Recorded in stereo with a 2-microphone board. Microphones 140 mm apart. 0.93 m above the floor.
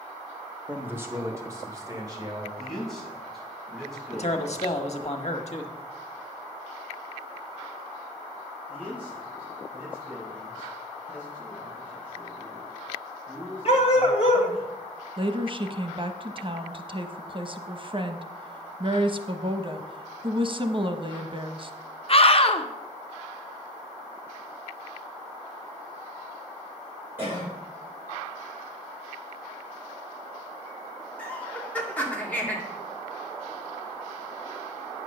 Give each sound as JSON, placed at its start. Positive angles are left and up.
{"t": 0.7, "sound": "a man speaking", "side_deg": -10, "distance_m": 1.3}
{"t": 2.6, "sound": "a man speaking", "side_deg": 5, "distance_m": 6.0}
{"t": 4.1, "sound": "a man speaking", "side_deg": 50, "distance_m": 1.3}
{"t": 8.7, "sound": "a man speaking", "side_deg": -10, "distance_m": 5.5}
{"t": 13.7, "sound": "a dog barking", "side_deg": 45, "distance_m": 1.7}
{"t": 15.2, "sound": "a woman speaking", "side_deg": -40, "distance_m": 0.8}
{"t": 22.1, "sound": "a scream", "side_deg": 40, "distance_m": 0.9}
{"t": 27.2, "sound": "a cough", "side_deg": -15, "distance_m": 4.5}
{"t": 31.2, "sound": "laughter", "side_deg": 10, "distance_m": 2.5}